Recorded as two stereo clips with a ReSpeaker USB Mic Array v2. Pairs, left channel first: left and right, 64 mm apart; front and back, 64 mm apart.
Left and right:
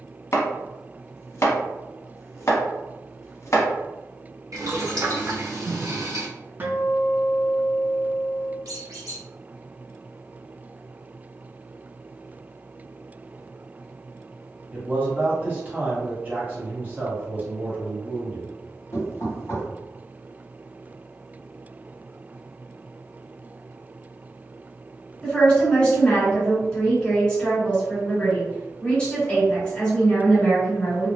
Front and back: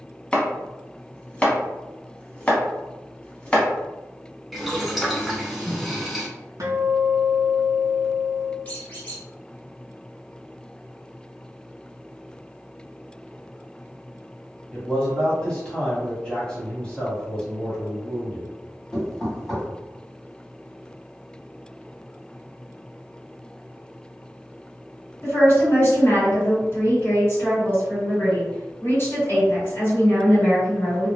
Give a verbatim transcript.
It was about this time that Jackson himself was mortally wounded. The first and most dramatic of the three great struggles for liberty reached its apex, as we know, in the American Revolution.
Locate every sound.
0.3 s chopping: 65° left, 0.6 m
4.5 s boiling: 95° right, 1.0 m
6.6 s a guitar: 150° right, 0.5 m
8.7 s a squeak: 65° right, 1.4 m
14.7 s a man speaking: 60° right, 1.1 m
18.9 s knocking: 75° left, 1.5 m
25.2 s a woman speaking: 25° left, 1.9 m